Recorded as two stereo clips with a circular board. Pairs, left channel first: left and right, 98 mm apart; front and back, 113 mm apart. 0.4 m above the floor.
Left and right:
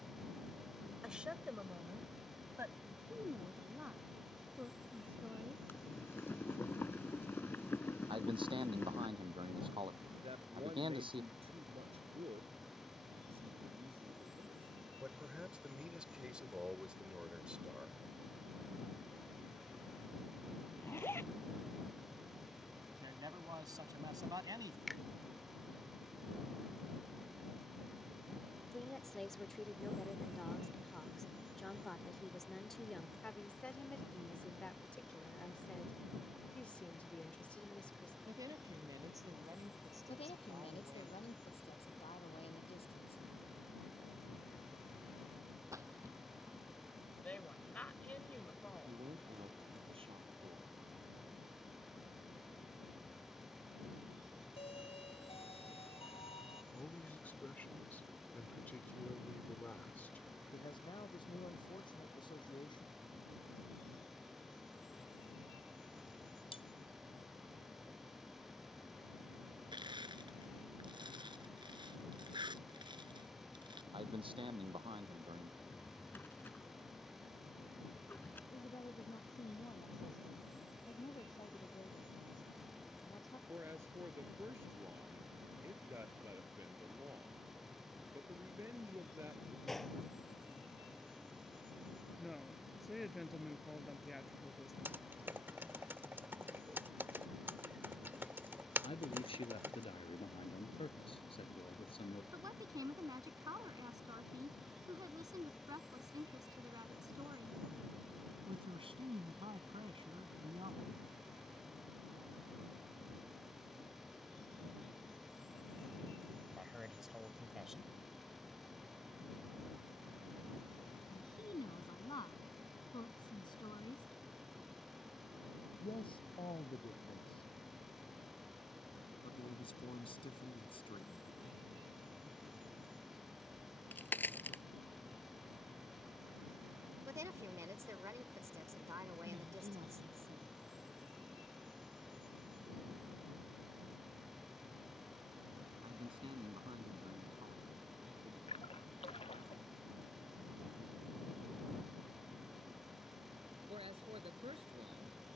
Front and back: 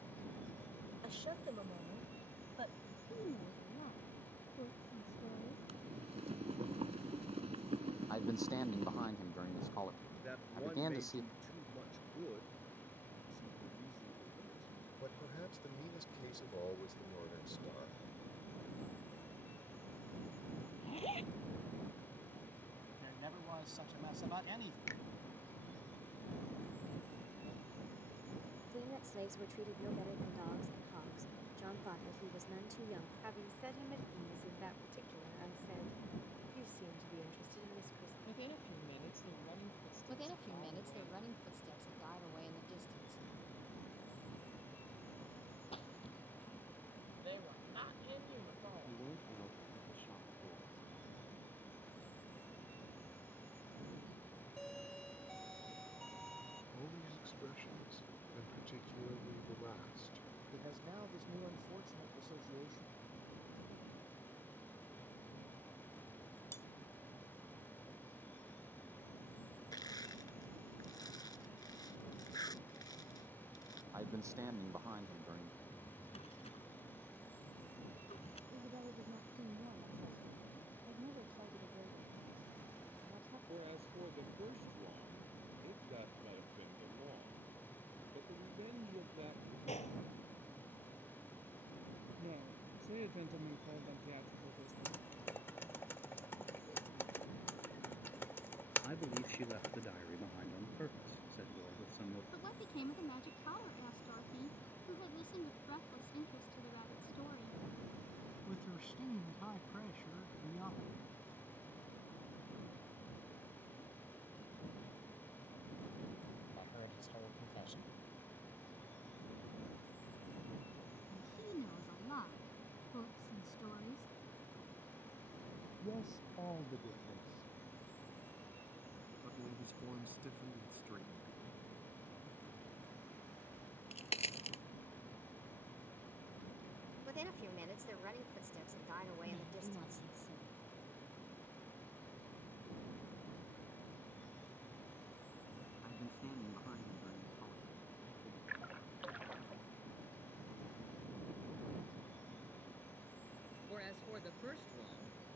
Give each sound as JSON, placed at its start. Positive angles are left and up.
{"t": 1.0, "sound": "a woman speaking", "azimuth_deg": -170}
{"t": 2.8, "sound": "a woman speaking", "azimuth_deg": -20}
{"t": 5.7, "sound": "boiling", "azimuth_deg": 155}
{"t": 8.1, "sound": "a man speaking", "azimuth_deg": -60}
{"t": 10.2, "sound": "a man speaking", "azimuth_deg": -85}
{"t": 15.0, "sound": "a man speaking", "azimuth_deg": -15}
{"t": 20.8, "sound": "a zipper", "azimuth_deg": 25}
{"t": 23.0, "sound": "a man speaking", "azimuth_deg": -135}
{"t": 24.9, "sound": "a finger snap", "azimuth_deg": 0}
{"t": 28.7, "sound": "a woman speaking", "azimuth_deg": 170}
{"t": 33.2, "sound": "a woman speaking", "azimuth_deg": 140}
{"t": 38.2, "sound": "a woman speaking", "azimuth_deg": -35}
{"t": 40.1, "sound": "a woman speaking", "azimuth_deg": 90}
{"t": 45.7, "sound": "a splash", "azimuth_deg": -30}
{"t": 47.2, "sound": "a woman speaking", "azimuth_deg": 160}
{"t": 48.9, "sound": "a man speaking", "azimuth_deg": -75}
{"t": 54.6, "sound": "a doorbell", "azimuth_deg": 85}
{"t": 56.7, "sound": "a man speaking", "azimuth_deg": 55}
{"t": 60.5, "sound": "a man speaking", "azimuth_deg": 125}
{"t": 66.5, "sound": "cutlery clinking", "azimuth_deg": 70}
{"t": 69.7, "sound": "crushing", "azimuth_deg": -55}
{"t": 73.9, "sound": "a man speaking", "azimuth_deg": -115}
{"t": 75.6, "sound": "a drawer", "azimuth_deg": 20}
{"t": 78.5, "sound": "a woman speaking", "azimuth_deg": 140}
{"t": 83.5, "sound": "a man speaking", "azimuth_deg": -155}
{"t": 89.7, "sound": "a gunshot", "azimuth_deg": 5}
{"t": 92.2, "sound": "a woman speaking", "azimuth_deg": 180}
{"t": 94.8, "sound": "typing on a keyboard", "azimuth_deg": -50}
{"t": 98.8, "sound": "a man speaking", "azimuth_deg": 70}
{"t": 102.3, "sound": "a woman speaking", "azimuth_deg": -40}
{"t": 108.5, "sound": "a man speaking", "azimuth_deg": -80}
{"t": 116.5, "sound": "a man speaking", "azimuth_deg": -5}
{"t": 121.1, "sound": "a woman speaking", "azimuth_deg": 55}
{"t": 125.8, "sound": "a man speaking", "azimuth_deg": 60}
{"t": 129.2, "sound": "a man speaking", "azimuth_deg": 105}
{"t": 133.5, "sound": "a crack", "azimuth_deg": 20}
{"t": 137.1, "sound": "a woman speaking", "azimuth_deg": -125}
{"t": 139.2, "sound": "a woman speaking", "azimuth_deg": -90}
{"t": 145.8, "sound": "a man speaking", "azimuth_deg": -70}
{"t": 148.5, "sound": "a splash", "azimuth_deg": 100}
{"t": 153.7, "sound": "a man speaking", "azimuth_deg": -95}